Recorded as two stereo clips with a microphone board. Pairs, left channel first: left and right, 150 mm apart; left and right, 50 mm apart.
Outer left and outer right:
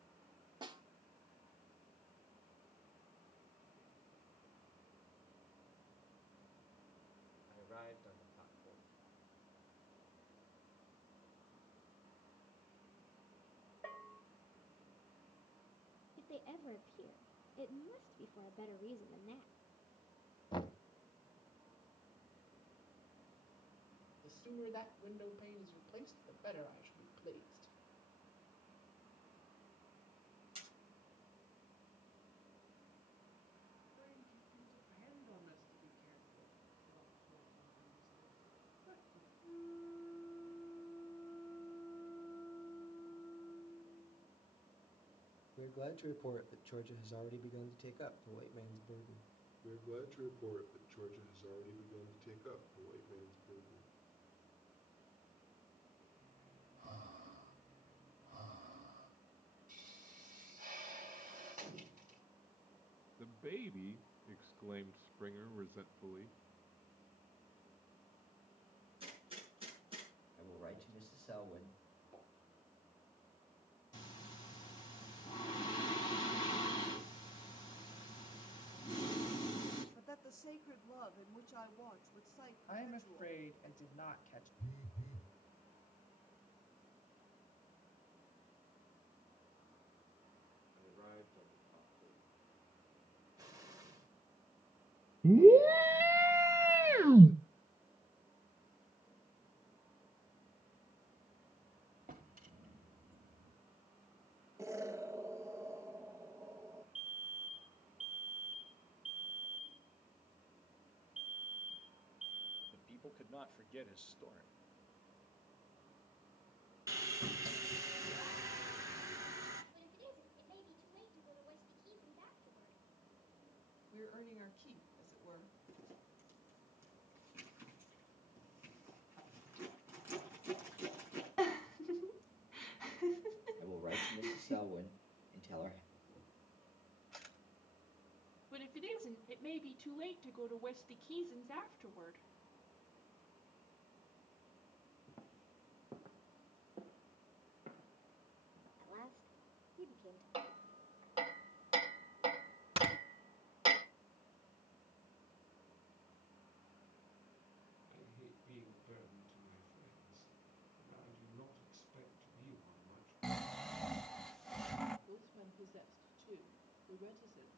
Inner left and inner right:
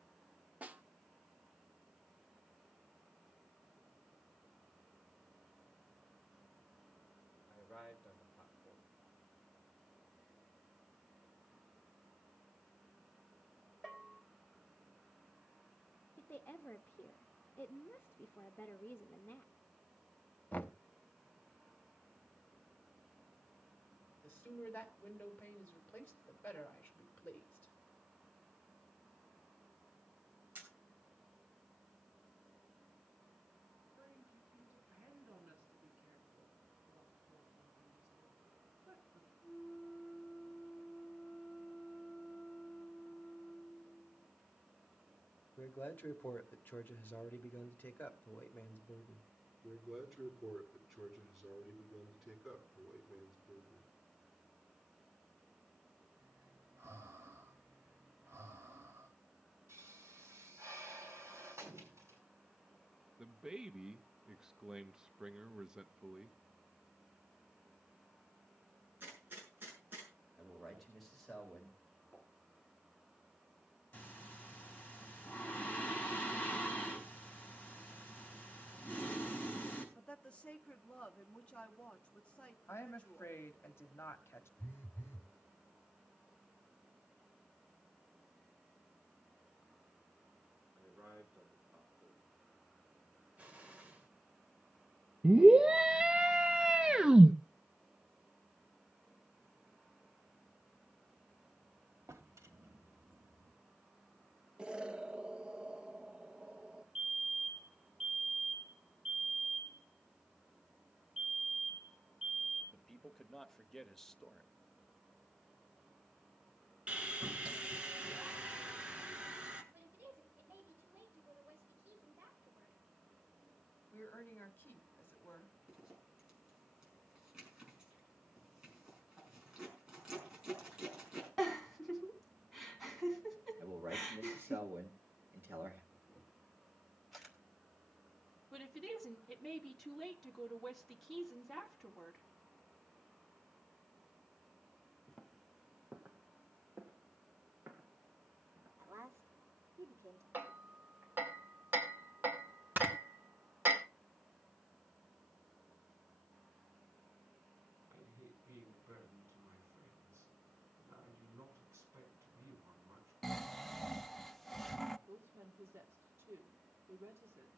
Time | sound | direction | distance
0.6 | a snare drum | 30° right (ahead or behind) | 0.9 m
7.5 | a man speaking | centre (ahead or behind) | 2.5 m
13.8 | a bell | 15° left (ahead or behind) | 3 m
16.2 | a woman speaking | 40° left (ahead or behind) | 0.6 m
20.5 | knocking | 30° left (ahead or behind) | 0.7 m
24.2 | a woman speaking | 25° left (ahead or behind) | 3 m
30.6 | a camera shutter | 40° right (ahead or behind) | 4 m
33.9 | a woman speaking | 25° right (ahead or behind) | 8 m
39.4 | a flute | 15° right (ahead or behind) | 6 m
45.6 | a man speaking | 40° left (ahead or behind) | 1.8 m
49.6 | a man speaking | 5° left (ahead or behind) | 6.5 m
56.2 | breathing | 60° right (ahead or behind) | 4.5 m
59.7 | a pop | 60° right (ahead or behind) | 5 m
63.2 | a man speaking | 15° right (ahead or behind) | 0.6 m
69.0 | a gunshot | 40° right (ahead or behind) | 7.5 m
70.4 | a man speaking | 5° left (ahead or behind) | 4 m
72.1 | a pop | 40° left (ahead or behind) | 3 m
73.9 | breathing | 30° left (ahead or behind) | 5.5 m
80.0 | a woman speaking | 25° left (ahead or behind) | 1.4 m
82.7 | a woman speaking | 60° left (ahead or behind) | 1.3 m
84.6 | a phone buzzing | 45° left (ahead or behind) | 2 m
90.8 | a man speaking | 35° right (ahead or behind) | 8 m
93.4 | an explosion | 25° right (ahead or behind) | 2 m
95.2 | a scream | 15° right (ahead or behind) | 0.7 m
102.1 | a drawer | 80° right | 1.6 m
104.6 | an explosion | 20° right (ahead or behind) | 0.7 m
107.0 | a fire alarm | 5° right (ahead or behind) | 4 m
112.7 | a man speaking | 5° left (ahead or behind) | 1.0 m
116.9 | sawing | 20° right (ahead or behind) | 1.5 m
119.7 | a woman speaking | 35° right (ahead or behind) | 4 m
123.9 | a woman speaking | 45° left (ahead or behind) | 2 m
125.7 | a zipper | 15° right (ahead or behind) | 5 m
131.4 | a giggle | 5° left (ahead or behind) | 2.5 m
133.6 | a man speaking | 45° right (ahead or behind) | 3 m
135.9 | a camera shutter | centre (ahead or behind) | 2.5 m
138.5 | a woman speaking | 5° left (ahead or behind) | 2 m
145.1 | footsteps | 20° left (ahead or behind) | 0.8 m
148.8 | a woman speaking | 70° right (ahead or behind) | 1.6 m
150.3 | hammering | 40° right (ahead or behind) | 2.5 m
152.8 | snoring | 40° right (ahead or behind) | 1.6 m
157.9 | a man speaking | 60° right (ahead or behind) | 6.5 m
163.2 | snoring | 5° left (ahead or behind) | 0.5 m
165.1 | a woman speaking | 55° right (ahead or behind) | 2.0 m